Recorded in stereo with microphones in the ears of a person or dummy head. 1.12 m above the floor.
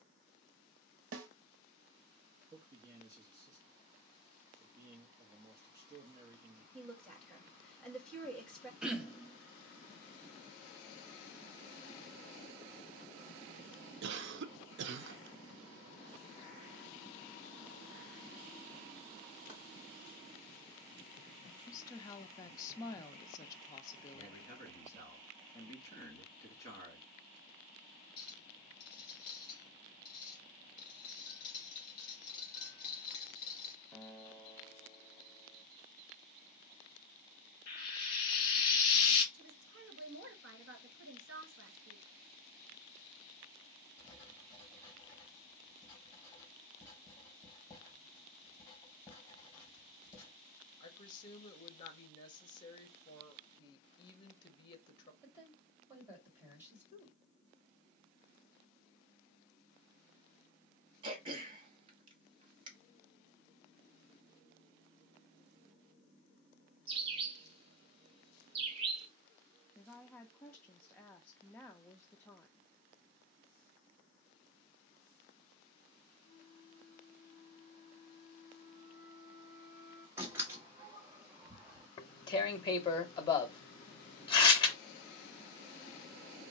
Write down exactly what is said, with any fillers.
Hooke began as his assistant, a being of the most extraordinary in... He looked at her, and the fury expressed... Mister Halifax smiled at such a possibility. He recovered himself and returned to the charge. She was terribly mortified about the pudding sauce last week. I presume it would not be necessary for the evening to be at the trouble. But then, what about the parish's food? If I had questions to ask, now was the time. Tearing paper above.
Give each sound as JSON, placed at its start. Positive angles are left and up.
{"t": 1.1, "sound": "a snare drum", "side_deg": -80, "distance_m": 0.8}
{"t": 2.5, "sound": "a man speaking", "side_deg": -25, "distance_m": 1.1}
{"t": 6.7, "sound": "a woman speaking", "side_deg": 0, "distance_m": 2.0}
{"t": 8.8, "sound": "throat clearing", "side_deg": -5, "distance_m": 0.8}
{"t": 14.0, "sound": "a cough", "side_deg": -70, "distance_m": 0.5}
{"t": 19.5, "sound": "chopping", "side_deg": -5, "distance_m": 2.0}
{"t": 21.7, "sound": "a woman speaking", "side_deg": 20, "distance_m": 0.5}
{"t": 24.1, "sound": "a man speaking", "side_deg": 20, "distance_m": 2.5}
{"t": 28.2, "sound": "a clink", "side_deg": 30, "distance_m": 1.9}
{"t": 33.9, "sound": "a guitar", "side_deg": -5, "distance_m": 0.7}
{"t": 37.7, "sound": "frying", "side_deg": 30, "distance_m": 1.7}
{"t": 39.3, "sound": "a woman speaking", "side_deg": -75, "distance_m": 1.4}
{"t": 44.0, "sound": "writing", "side_deg": 15, "distance_m": 2.0}
{"t": 50.8, "sound": "a woman speaking", "side_deg": 25, "distance_m": 1.0}
{"t": 55.2, "sound": "a woman speaking", "side_deg": -15, "distance_m": 2.5}
{"t": 61.0, "sound": "throat clearing", "side_deg": -30, "distance_m": 1.2}
{"t": 66.9, "sound": "a bird", "side_deg": -35, "distance_m": 1.2}
{"t": 69.8, "sound": "a woman speaking", "side_deg": 10, "distance_m": 0.5}
{"t": 76.2, "sound": "a flute", "side_deg": 65, "distance_m": 0.6}
{"t": 80.2, "sound": "a door slam", "side_deg": -15, "distance_m": 1.7}
{"t": 82.0, "sound": "tearing paper", "side_deg": 30, "distance_m": 0.6}